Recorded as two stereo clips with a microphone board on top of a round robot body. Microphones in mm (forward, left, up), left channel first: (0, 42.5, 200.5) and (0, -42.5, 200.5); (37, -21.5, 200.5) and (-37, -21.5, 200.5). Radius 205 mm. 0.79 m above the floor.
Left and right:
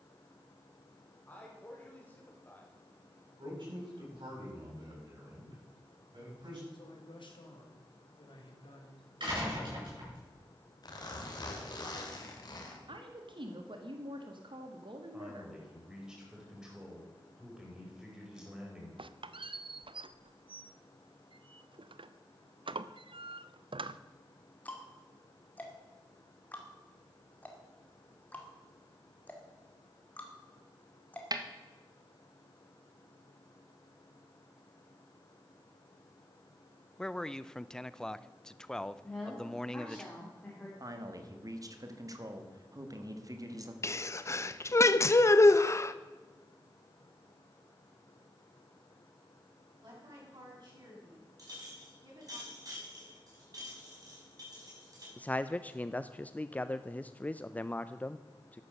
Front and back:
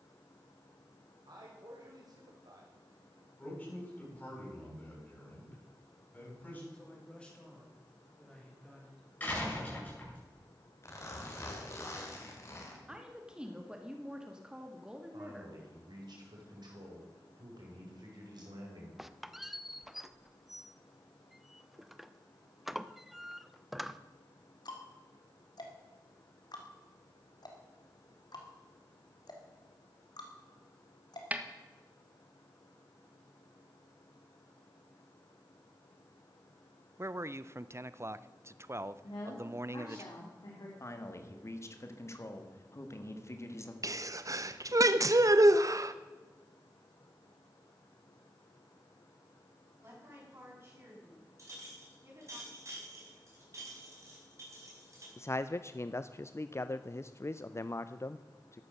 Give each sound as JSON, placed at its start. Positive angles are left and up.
{"t": 1.3, "sound": "a man speaking", "azimuth_deg": 160, "distance_m": 4.5}
{"t": 3.4, "sound": "a man speaking", "azimuth_deg": -65, "distance_m": 9.0}
{"t": 6.7, "sound": "a man speaking", "azimuth_deg": 75, "distance_m": 4.0}
{"t": 9.2, "sound": "a door slam", "azimuth_deg": -65, "distance_m": 9.0}
{"t": 10.8, "sound": "a zipper", "azimuth_deg": 50, "distance_m": 2.5}
{"t": 12.9, "sound": "a woman speaking", "azimuth_deg": -100, "distance_m": 1.7}
{"t": 15.1, "sound": "a man speaking", "azimuth_deg": -170, "distance_m": 5.0}
{"t": 19.0, "sound": "a squeak", "azimuth_deg": -90, "distance_m": 0.6}
{"t": 24.6, "sound": "ticking", "azimuth_deg": 20, "distance_m": 2.5}
{"t": 31.3, "sound": "a snare drum", "azimuth_deg": -115, "distance_m": 1.6}
{"t": 37.0, "sound": "a man speaking", "azimuth_deg": 170, "distance_m": 0.8}
{"t": 39.0, "sound": "a woman speaking", "azimuth_deg": 15, "distance_m": 3.0}
{"t": 40.8, "sound": "a man speaking", "azimuth_deg": -45, "distance_m": 1.9}
{"t": 43.8, "sound": "a sneeze", "azimuth_deg": 145, "distance_m": 0.7}
{"t": 49.8, "sound": "a woman speaking", "azimuth_deg": -125, "distance_m": 7.0}
{"t": 51.4, "sound": "a clink", "azimuth_deg": -135, "distance_m": 5.0}
{"t": 55.2, "sound": "a man speaking", "azimuth_deg": 25, "distance_m": 0.7}